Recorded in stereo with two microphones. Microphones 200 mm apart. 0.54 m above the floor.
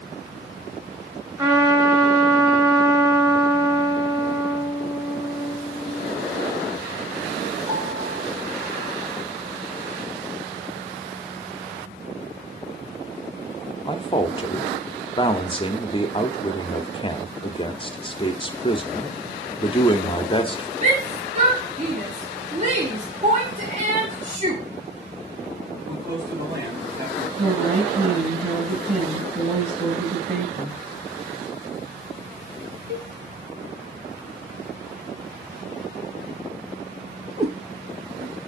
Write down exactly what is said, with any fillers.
I faltered, balancing the outwitting of camp against State's prisoner, but doing my best. Mister Enos, please point and shoot. We're close to the land. The right hand held the pen poised over the paper.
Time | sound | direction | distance
1.4 | a trumpet | 15° right (ahead or behind) | 3 m
7.7 | a piano | 40° right (ahead or behind) | 4 m
13.8 | a man speaking | 25° left (ahead or behind) | 0.7 m
20.8 | a shout | 35° right (ahead or behind) | 1.4 m
25.9 | a man speaking | 55° right (ahead or behind) | 3.5 m
27.4 | a woman speaking | 30° right (ahead or behind) | 4.5 m
32.9 | a cowbell | 60° right (ahead or behind) | 1.1 m
37.4 | a cat meowing | 30° right (ahead or behind) | 1.5 m